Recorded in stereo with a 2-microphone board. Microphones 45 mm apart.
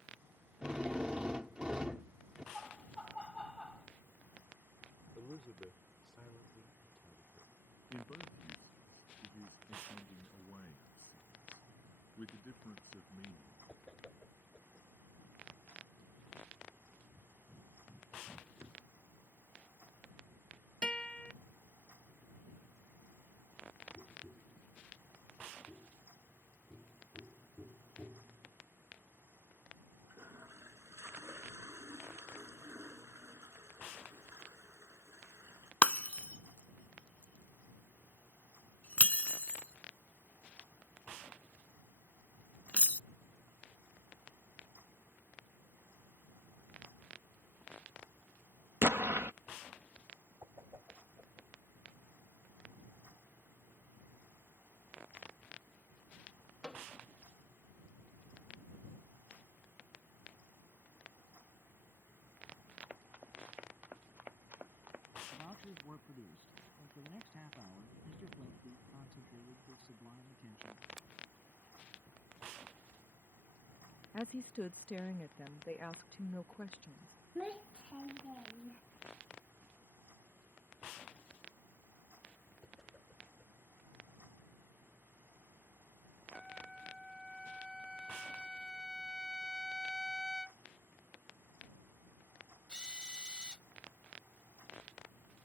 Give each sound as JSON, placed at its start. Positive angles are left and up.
{"t": 0.6, "sound": "a drill", "side_deg": -25}
{"t": 2.5, "sound": "laughter", "side_deg": -10}
{"t": 5.2, "sound": "a man speaking", "side_deg": 10}
{"t": 7.9, "sound": "a man speaking", "side_deg": 40}
{"t": 13.7, "sound": "a whoosh", "side_deg": 20}
{"t": 17.1, "sound": "breathing", "side_deg": 60}
{"t": 18.6, "sound": "a door slam", "side_deg": -80}
{"t": 20.8, "sound": "a guitar", "side_deg": 25}
{"t": 23.9, "sound": "tapping", "side_deg": -5}
{"t": 30.1, "sound": "a toilet flushing", "side_deg": -70}
{"t": 35.8, "sound": "breaking glass", "side_deg": 30}
{"t": 48.8, "sound": "an explosion", "side_deg": -65}
{"t": 50.4, "sound": "a whoosh", "side_deg": -80}
{"t": 56.6, "sound": "a microwave", "side_deg": 15}
{"t": 62.8, "sound": "running footsteps", "side_deg": -30}
{"t": 65.3, "sound": "a man speaking", "side_deg": -20}
{"t": 71.0, "sound": "a finger snap", "side_deg": 5}
{"t": 74.1, "sound": "a woman speaking", "side_deg": 25}
{"t": 77.3, "sound": "a child speaking", "side_deg": -30}
{"t": 82.6, "sound": "a whoosh", "side_deg": 5}
{"t": 86.3, "sound": "a trumpet", "side_deg": 5}
{"t": 92.7, "sound": "a drill", "side_deg": -20}